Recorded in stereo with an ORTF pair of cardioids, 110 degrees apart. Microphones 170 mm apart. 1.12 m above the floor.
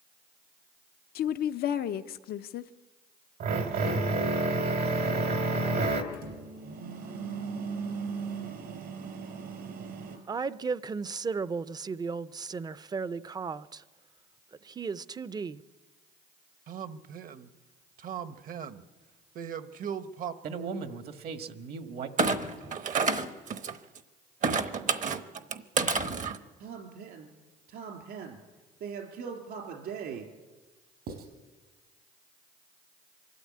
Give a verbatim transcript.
She would be very exclusive. I'd give considerable to see the old sinner fairly caught, but he is too deep. Tom Penn, Tom Penn, they have killed Pop... Then a woman with a face of mute white... Tom Penn, Tom Penn, they have killed Papa Day.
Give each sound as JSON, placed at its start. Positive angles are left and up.
{"t": 1.1, "sound": "a woman speaking", "azimuth_deg": 65, "distance_m": 0.6}
{"t": 3.4, "sound": "a drill", "azimuth_deg": -65, "distance_m": 1.9}
{"t": 6.1, "sound": "a microwave", "azimuth_deg": -70, "distance_m": 4.0}
{"t": 10.3, "sound": "a woman speaking", "azimuth_deg": -25, "distance_m": 0.6}
{"t": 16.7, "sound": "a man speaking", "azimuth_deg": -55, "distance_m": 1.2}
{"t": 20.4, "sound": "a man speaking", "azimuth_deg": -65, "distance_m": 1.6}
{"t": 22.2, "sound": "a clunk", "azimuth_deg": -45, "distance_m": 1.0}
{"t": 26.6, "sound": "a man speaking", "azimuth_deg": -65, "distance_m": 3.5}
{"t": 31.1, "sound": "writing", "azimuth_deg": -70, "distance_m": 4.0}